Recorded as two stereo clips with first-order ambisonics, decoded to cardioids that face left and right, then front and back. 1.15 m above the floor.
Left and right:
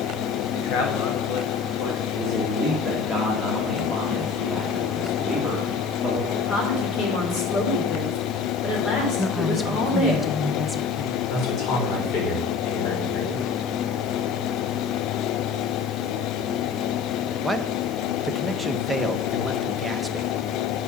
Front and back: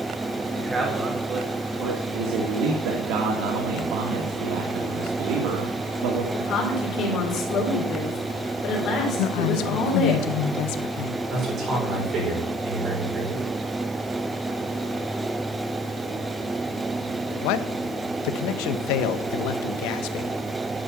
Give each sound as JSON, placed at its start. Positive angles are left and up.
{"t": 0.5, "sound": "a man speaking", "azimuth_deg": 105, "distance_m": 1.5}
{"t": 2.1, "sound": "a man speaking", "azimuth_deg": 170, "distance_m": 1.7}
{"t": 6.3, "sound": "a woman speaking", "azimuth_deg": 40, "distance_m": 3.5}
{"t": 9.2, "sound": "a woman speaking", "azimuth_deg": 5, "distance_m": 0.7}
{"t": 11.3, "sound": "a man speaking", "azimuth_deg": 125, "distance_m": 4.5}
{"t": 17.4, "sound": "a man speaking", "azimuth_deg": 0, "distance_m": 0.9}